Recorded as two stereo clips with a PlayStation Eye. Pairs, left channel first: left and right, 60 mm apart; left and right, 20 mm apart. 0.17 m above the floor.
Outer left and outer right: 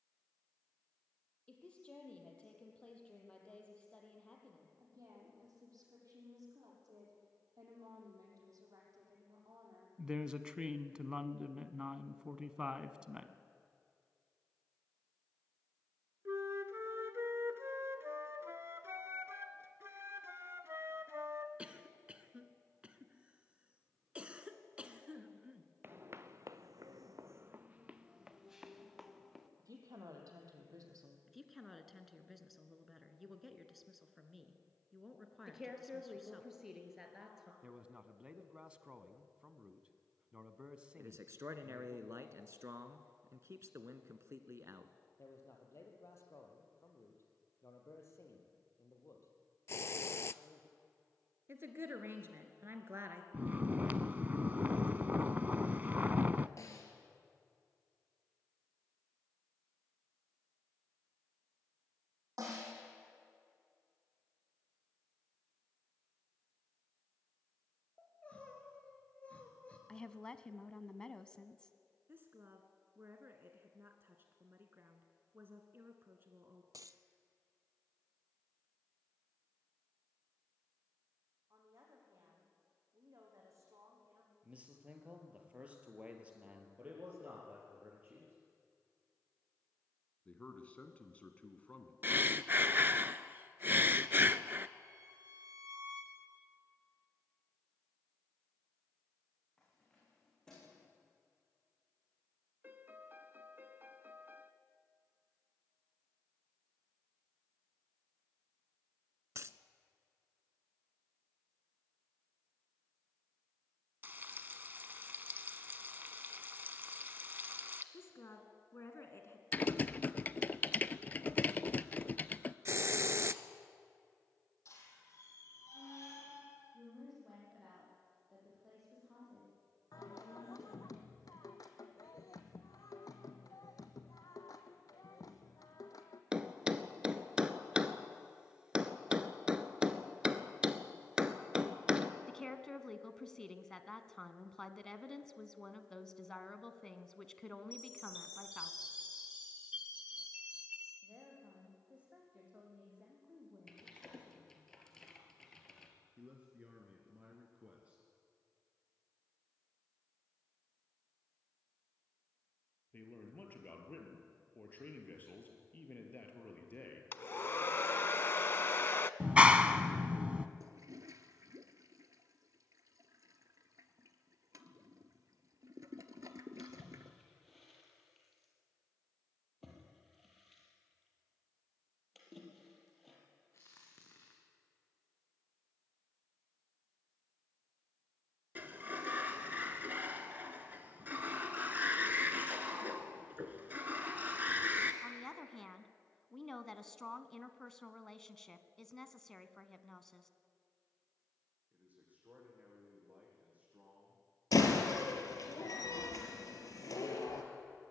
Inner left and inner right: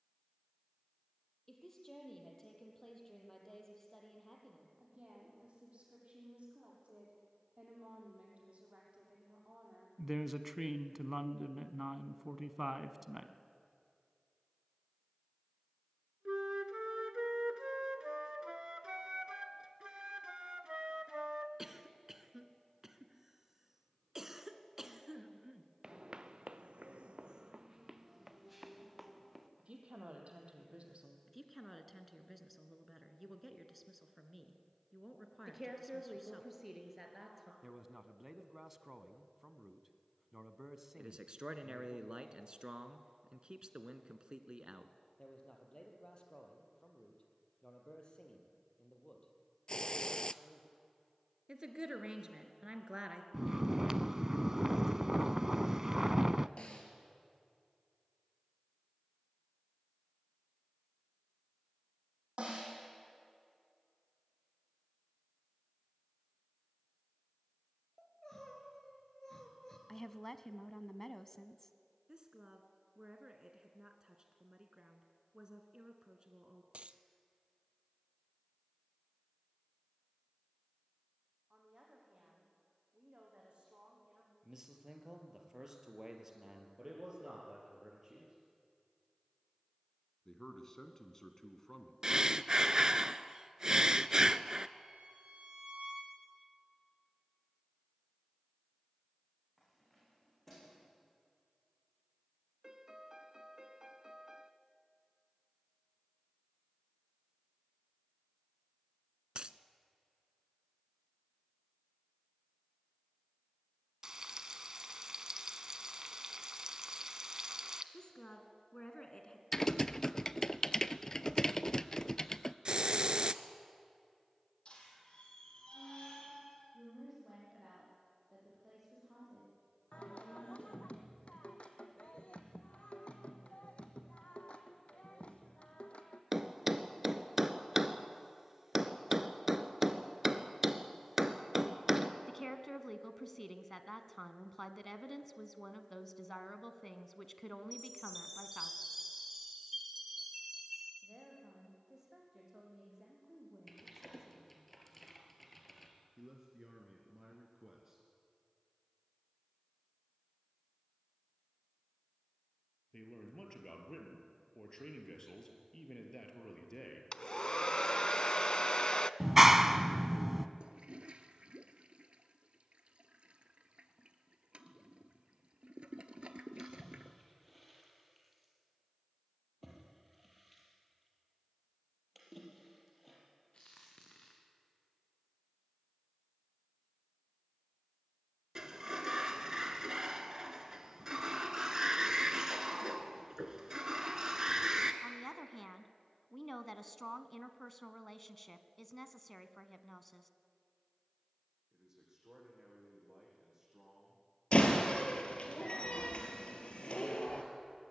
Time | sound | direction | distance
1.5 | a woman speaking | 20° left (ahead or behind) | 4.5 m
4.8 | a woman speaking | 75° right (ahead or behind) | 7.5 m
10.0 | a woman speaking | 15° right (ahead or behind) | 1.1 m
16.2 | a flute | 45° right (ahead or behind) | 1.2 m
21.6 | a cough | 20° right (ahead or behind) | 1.8 m
25.8 | footsteps | 40° right (ahead or behind) | 1.6 m
29.6 | a woman speaking | 75° right (ahead or behind) | 4.5 m
31.3 | a woman speaking | centre (ahead or behind) | 1.9 m
35.5 | a woman speaking | 5° right (ahead or behind) | 3.5 m
37.6 | a man speaking | 20° right (ahead or behind) | 1.3 m
41.0 | a man speaking | 50° right (ahead or behind) | 1.6 m
45.2 | a man speaking | 50° left (ahead or behind) | 4 m
49.7 | a hiss | 45° left (ahead or behind) | 0.6 m
51.5 | a woman speaking | 40° right (ahead or behind) | 2.5 m
53.3 | snoring | 30° right (ahead or behind) | 0.6 m
56.6 | a snare drum | 60° left (ahead or behind) | 3.5 m
62.4 | a snare drum | 65° right (ahead or behind) | 8.5 m
68.0 | crying | 20° left (ahead or behind) | 3 m
69.9 | a woman speaking | 15° left (ahead or behind) | 1.0 m
72.1 | a woman speaking | 40° right (ahead or behind) | 1.7 m
76.7 | a dropped coin | 75° right (ahead or behind) | 0.8 m
81.5 | a woman speaking | 60° right (ahead or behind) | 8.5 m
84.4 | a man speaking | 20° right (ahead or behind) | 3.5 m
86.8 | a man speaking | 25° right (ahead or behind) | 4.5 m
90.2 | a man speaking | 25° left (ahead or behind) | 1.9 m
92.0 | breathing | 35° right (ahead or behind) | 0.6 m
94.8 | a violin | 55° right (ahead or behind) | 10 m
99.6 | keys jangling | 10° left (ahead or behind) | 10 m
102.6 | a piano | 35° right (ahead or behind) | 1.0 m
109.3 | a dropped coin | 55° right (ahead or behind) | 0.7 m
114.0 | frying | 35° right (ahead or behind) | 1.1 m
117.9 | a woman speaking | 45° left (ahead or behind) | 2 m
119.5 | typing on a keyboard | 30° left (ahead or behind) | 0.5 m
122.7 | a hiss | 50° right (ahead or behind) | 0.7 m
124.7 | a squeak | 50° left (ahead or behind) | 4.5 m
126.7 | a woman speaking | 5° right (ahead or behind) | 8 m
129.9 | singing | 80° left | 1.6 m
136.3 | a thud | 15° right (ahead or behind) | 1.1 m
142.3 | a woman speaking | 10° left (ahead or behind) | 1.5 m
147.7 | a chime | 15° right (ahead or behind) | 9.5 m
151.0 | a woman speaking | 20° right (ahead or behind) | 7.5 m
153.7 | typing on a keyboard | 10° left (ahead or behind) | 3 m
156.2 | a man speaking | 20° right (ahead or behind) | 2.5 m
162.9 | a man speaking | 30° left (ahead or behind) | 4 m
167.1 | a hair dryer | 40° left (ahead or behind) | 0.6 m
169.2 | a clap | 20° right (ahead or behind) | 1.0 m
170.6 | a toilet flushing | 70° right (ahead or behind) | 1.1 m
176.6 | a splash | centre (ahead or behind) | 5.5 m
183.5 | a crack | 50° left (ahead or behind) | 4.5 m
188.6 | a sliding door | 30° right (ahead or behind) | 1.5 m
195.0 | a woman speaking | 5° left (ahead or behind) | 1.1 m
201.7 | a man speaking | 25° right (ahead or behind) | 7.5 m
204.5 | a door slam | 70° left (ahead or behind) | 3 m